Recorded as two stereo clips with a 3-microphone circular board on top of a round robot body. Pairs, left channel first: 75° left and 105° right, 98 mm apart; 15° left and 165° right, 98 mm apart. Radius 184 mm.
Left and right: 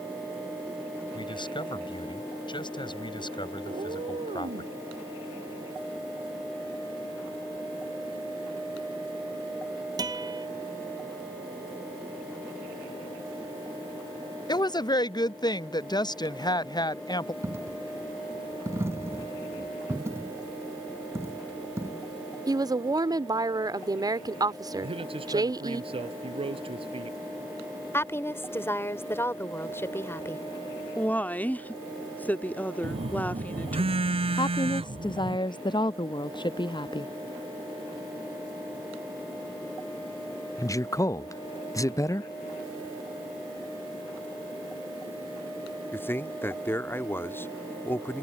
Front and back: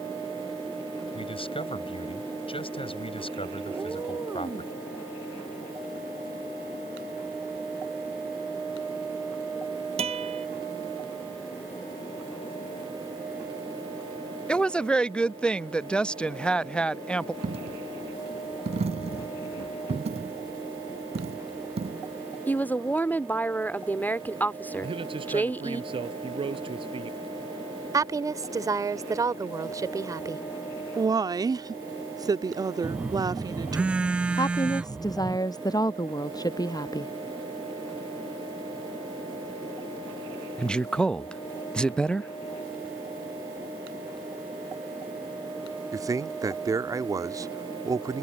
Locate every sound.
1.1 s a man speaking: 35° left
3.6 s a cat meowing: 100° right
10.0 s a guitar: 155° right
14.5 s a woman speaking: 90° left
17.4 s a dropped coin: 170° right
22.5 s a woman speaking: 60° right
24.8 s a man speaking: 135° right
27.9 s a woman speaking: 140° left
31.0 s a woman speaking: 145° left
32.8 s a phone buzzing: 85° right
34.4 s a woman speaking: 55° left
40.6 s a man speaking: 90° left
45.9 s a man speaking: 140° left